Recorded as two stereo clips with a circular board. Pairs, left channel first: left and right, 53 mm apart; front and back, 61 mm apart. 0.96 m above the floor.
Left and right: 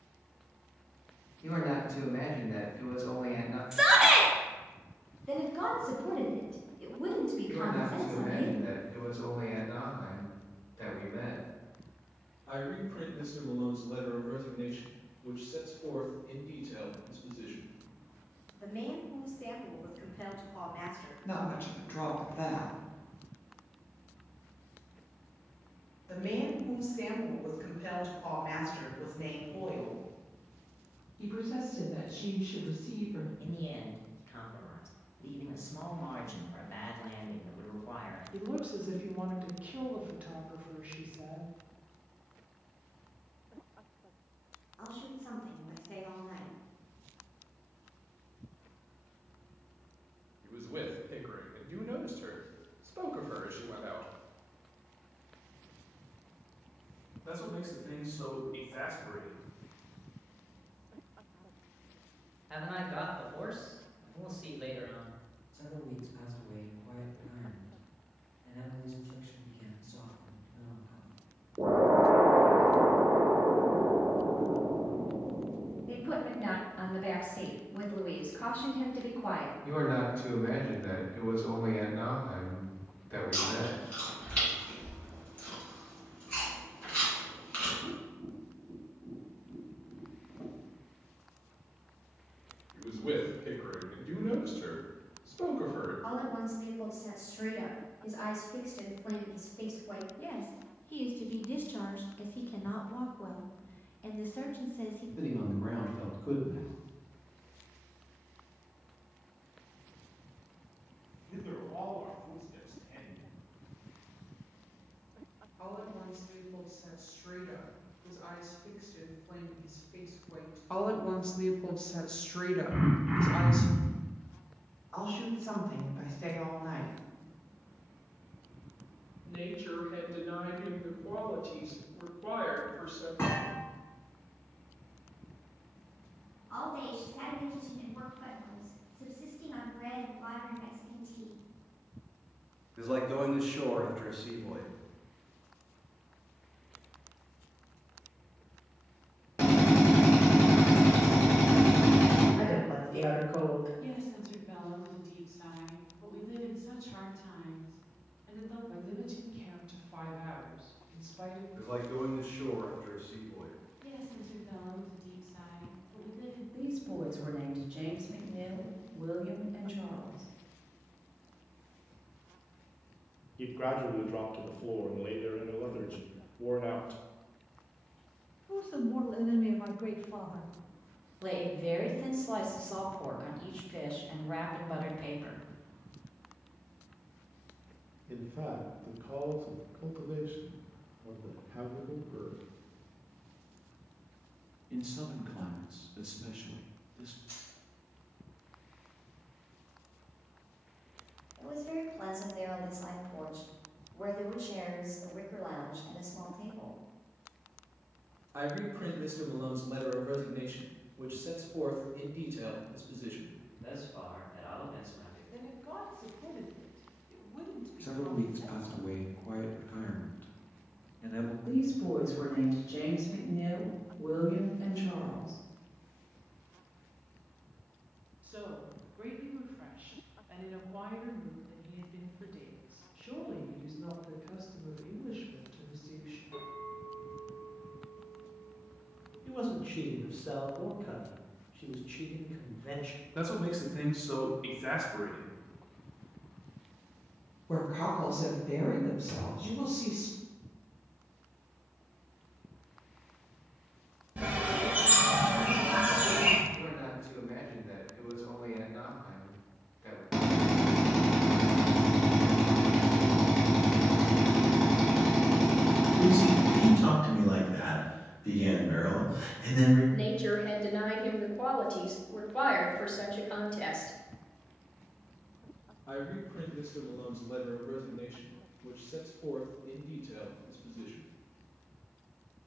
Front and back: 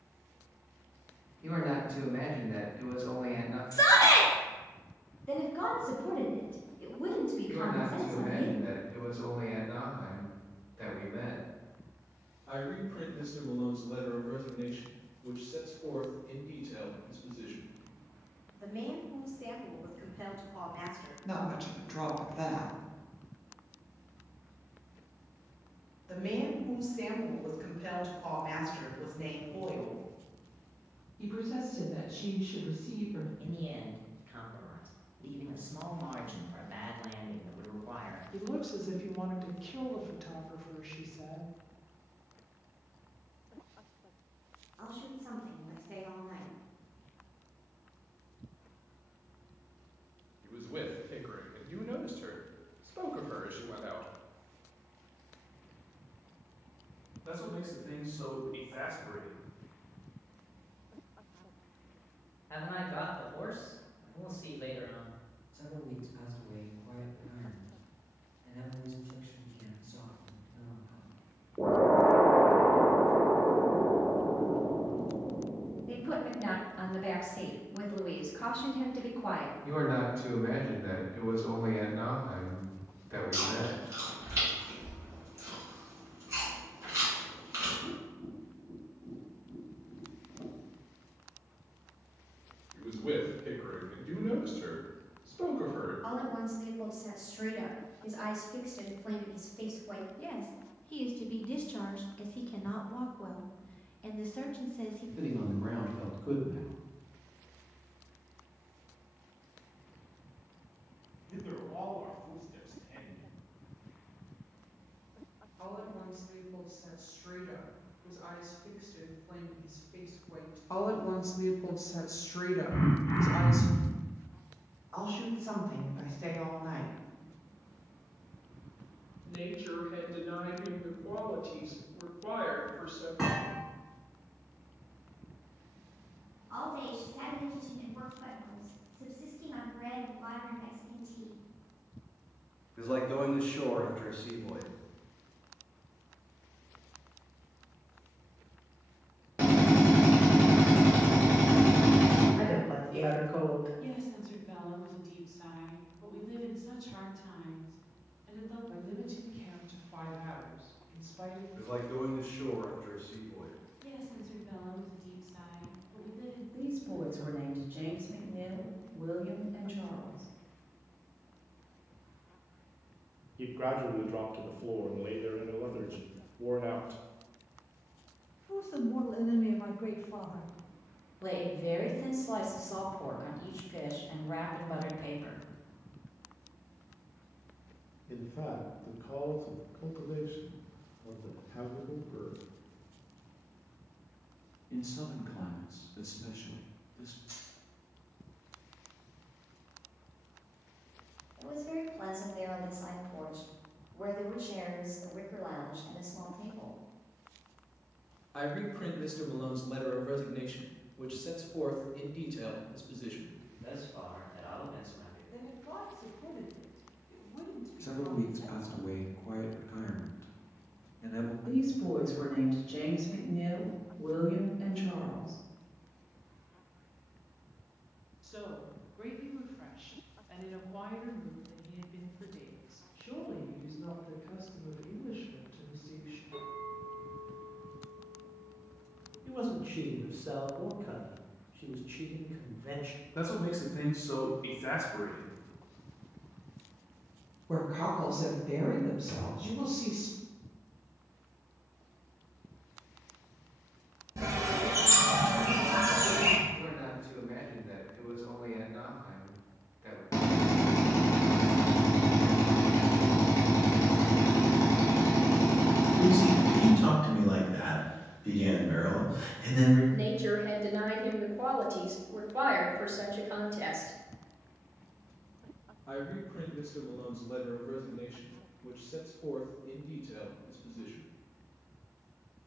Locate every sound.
1.4 s a man speaking: 115° left, 1.2 m
3.7 s a shout: 10° right, 0.8 m
5.3 s a woman speaking: 30° left, 0.7 m
7.5 s a man speaking: 85° left, 1.4 m
12.5 s a man speaking: 110° left, 1.9 m
18.6 s a woman speaking: 135° left, 1.5 m
21.2 s a woman speaking: 90° left, 0.8 m
26.1 s a woman speaking: 95° left, 1.6 m
31.2 s a woman speaking: 90° left, 1.2 m
33.4 s a man speaking: 120° left, 0.8 m
38.3 s a woman speaking: 90° right, 0.6 m
44.8 s a woman speaking: 130° left, 1.0 m
50.4 s a man speaking: 125° right, 0.6 m
57.2 s a man speaking: 125° left, 1.9 m
62.5 s a man speaking: 20° right, 0.8 m
65.5 s a man speaking: 120° left, 1.9 m
71.6 s an explosion: 90° right, 0.6 m
75.9 s a woman speaking: 60° left, 1.0 m
79.6 s a man speaking: 135° left, 1.6 m
83.3 s chewing: 145° left, 1.6 m
87.8 s tapping: 80° left, 1.3 m
92.7 s a man speaking: 105° left, 2.0 m
96.0 s a woman speaking: 100° left, 1.3 m
100.2 s a woman speaking: 60° left, 0.5 m
105.2 s a man speaking: 110° left, 1.2 m
111.3 s a man speaking: 85° left, 1.5 m
115.6 s a woman speaking: 115° left, 1.9 m
120.7 s a woman speaking: 15° left, 0.5 m
122.7 s throat clearing: straight ahead, 1.3 m
124.9 s a woman speaking: 130° left, 1.9 m
129.2 s a woman speaking: 120° left, 1.6 m
133.2 s a thud: 90° left, 1.5 m
136.5 s a woman speaking: 150° left, 1.5 m
142.8 s a man speaking: 20° right, 0.6 m
149.4 s a drill: 120° left, 1.4 m
152.4 s a woman speaking: 105° left, 1.7 m
153.8 s a woman speaking: 90° left, 1.9 m
158.7 s a woman speaking: 145° right, 0.9 m
161.6 s a man speaking: 60° left, 1.2 m
163.8 s a woman speaking: 90° left, 1.9 m
166.5 s a woman speaking: 150° right, 0.8 m
173.4 s a man speaking: 145° left, 0.6 m
178.5 s a woman speaking: 30° left, 0.5 m
181.2 s a woman speaking: 20° left, 0.9 m
188.1 s a man speaking: 40° right, 0.5 m
194.7 s a man speaking: 15° right, 0.8 m
197.3 s keys jangling: 135° left, 1.8 m
201.4 s a woman speaking: 120° left, 1.3 m
208.3 s a man speaking: 75° right, 0.7 m
213.6 s a man speaking: 130° left, 1.9 m
215.3 s a woman speaking: 20° left, 0.8 m
217.8 s a man speaking: 40° left, 0.6 m
221.4 s a woman speaking: 80° left, 1.4 m
228.2 s a woman speaking: 100° right, 0.5 m
232.9 s a woman speaking: 20° right, 0.8 m
236.3 s a clink: 125° left, 1.8 m
239.2 s a man speaking: 150° left, 0.7 m
243.2 s a man speaking: 5° right, 0.5 m
247.5 s a woman speaking: 115° left, 0.7 m
249.1 s a thud: 140° left, 0.8 m
254.2 s a bird: 150° right, 0.5 m
256.5 s a man speaking: 120° left, 1.4 m
260.1 s a drill: straight ahead, 1.2 m
266.0 s a man speaking: 110° left, 1.6 m
269.9 s a woman speaking: 155° left, 0.7 m
275.9 s a man speaking: 60° left, 0.6 m